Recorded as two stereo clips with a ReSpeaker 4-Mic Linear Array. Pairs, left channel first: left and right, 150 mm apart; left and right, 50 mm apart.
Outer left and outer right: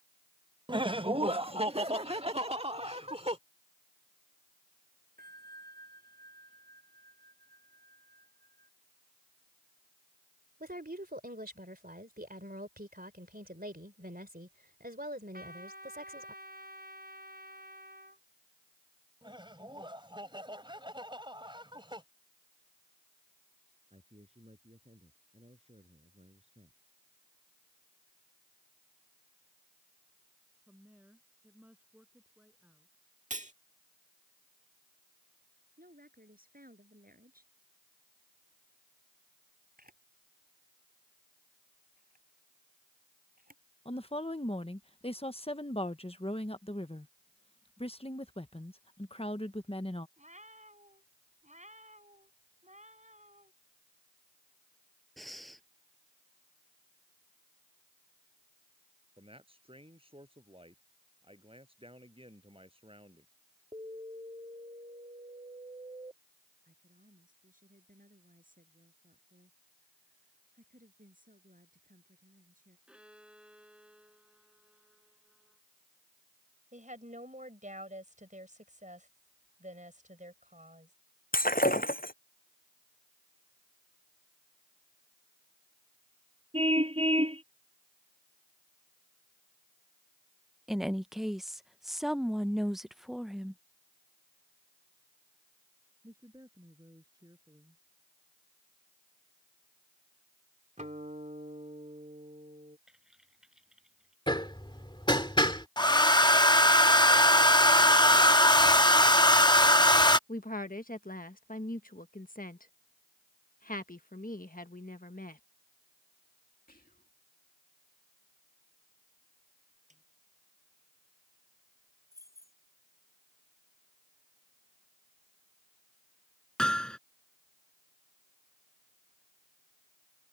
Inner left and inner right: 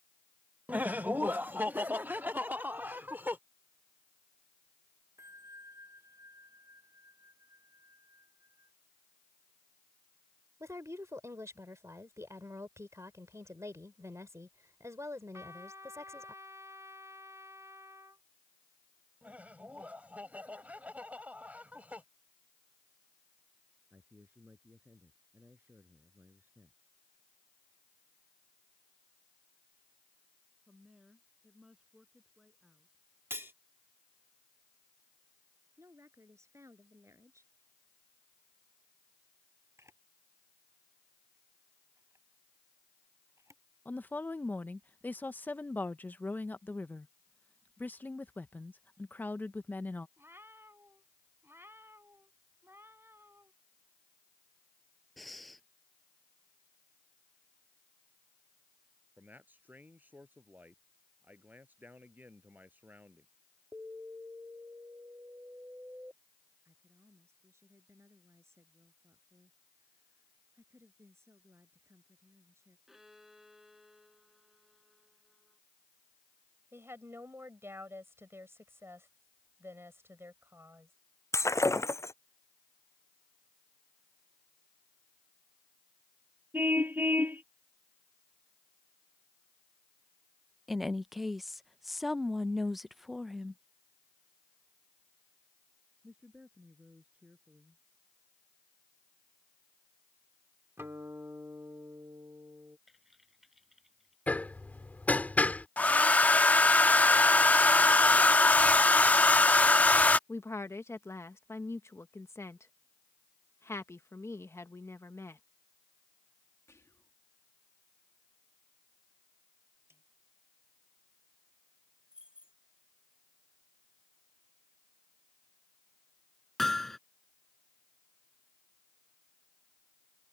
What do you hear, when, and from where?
0.7 s laughter: 30° right (ahead or behind); by 3.4 s 45° right (ahead or behind)
5.2 s a bell: 85° right
10.6 s a woman speaking: 85° right
15.3 s a trumpet: 85° right
19.2 s laughter: 30° right (ahead or behind)
23.9 s a man speaking: 45° right (ahead or behind)
30.7 s a woman speaking: 10° right (ahead or behind)
33.3 s cutlery clinking: 55° right (ahead or behind)
35.8 s a woman speaking: 75° right (ahead or behind)
39.8 s a camera shutter: 75° right (ahead or behind)
43.9 s a woman speaking: 40° left (ahead or behind)
50.2 s a cat meowing: 55° right (ahead or behind)
55.2 s breathing: centre (ahead or behind)
59.2 s a man speaking: 35° right (ahead or behind)
63.7 s an alarm: 30° right (ahead or behind)
66.7 s a woman speaking: 65° right (ahead or behind)
72.9 s a violin: 5° right (ahead or behind)
76.7 s a woman speaking: 55° right (ahead or behind)
81.3 s breaking glass: 75° left (ahead or behind)
86.5 s a car horn: 40° right (ahead or behind)
90.7 s a woman speaking: centre (ahead or behind)
96.0 s a woman speaking: 25° right (ahead or behind)
100.8 s a guitar: 55° right (ahead or behind)
102.9 s typing on a keyboard: 5° right (ahead or behind)
104.3 s hammering: 30° left (ahead or behind)
105.8 s a hair dryer: 30° left (ahead or behind)
110.3 s a woman speaking: 70° left (ahead or behind)
116.7 s whispering: 75° left (ahead or behind)
119.9 s a snare drum: 55° right (ahead or behind)
122.1 s keys jangling: 20° right (ahead or behind)
126.6 s hammering: 5° left (ahead or behind)